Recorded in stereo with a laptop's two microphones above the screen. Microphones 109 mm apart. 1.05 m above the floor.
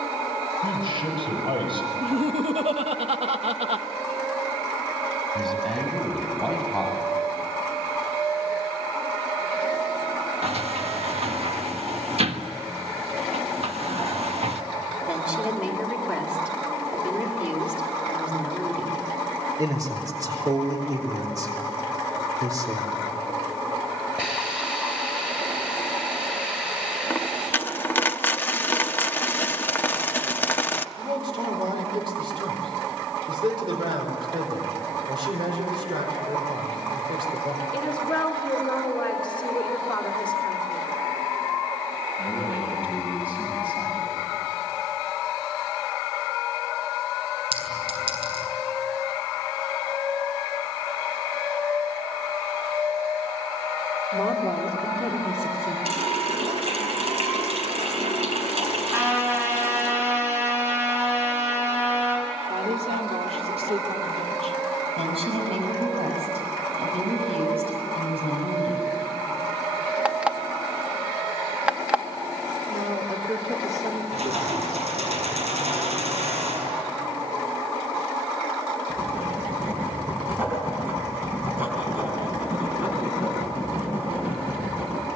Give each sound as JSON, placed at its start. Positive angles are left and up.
{"t": 0.6, "sound": "a man speaking", "side_deg": -50, "distance_m": 6.0}
{"t": 2.0, "sound": "laughter", "side_deg": -65, "distance_m": 1.2}
{"t": 5.3, "sound": "a man speaking", "side_deg": 0, "distance_m": 9.0}
{"t": 10.4, "sound": "a sliding door", "side_deg": -65, "distance_m": 1.5}
{"t": 15.1, "sound": "a woman speaking", "side_deg": -10, "distance_m": 4.5}
{"t": 19.6, "sound": "a man speaking", "side_deg": -35, "distance_m": 3.5}
{"t": 24.2, "sound": "a hiss", "side_deg": -10, "distance_m": 9.0}
{"t": 27.1, "sound": "a dropped coin", "side_deg": 20, "distance_m": 0.6}
{"t": 30.9, "sound": "a man speaking", "side_deg": -45, "distance_m": 4.0}
{"t": 37.7, "sound": "a woman speaking", "side_deg": 10, "distance_m": 3.5}
{"t": 42.2, "sound": "a man speaking", "side_deg": -15, "distance_m": 8.5}
{"t": 47.5, "sound": "a clink", "side_deg": -60, "distance_m": 6.5}
{"t": 54.1, "sound": "a woman speaking", "side_deg": -10, "distance_m": 2.5}
{"t": 55.9, "sound": "a running tap", "side_deg": -65, "distance_m": 4.5}
{"t": 58.9, "sound": "a trumpet", "side_deg": -20, "distance_m": 10.0}
{"t": 62.5, "sound": "a woman speaking", "side_deg": -65, "distance_m": 2.5}
{"t": 65.0, "sound": "a woman speaking", "side_deg": -60, "distance_m": 6.5}
{"t": 70.0, "sound": "an alarm clock", "side_deg": -10, "distance_m": 0.8}
{"t": 72.7, "sound": "a woman speaking", "side_deg": -30, "distance_m": 3.0}
{"t": 74.1, "sound": "keys jangling", "side_deg": -70, "distance_m": 7.5}
{"t": 78.9, "sound": "writing", "side_deg": -15, "distance_m": 4.5}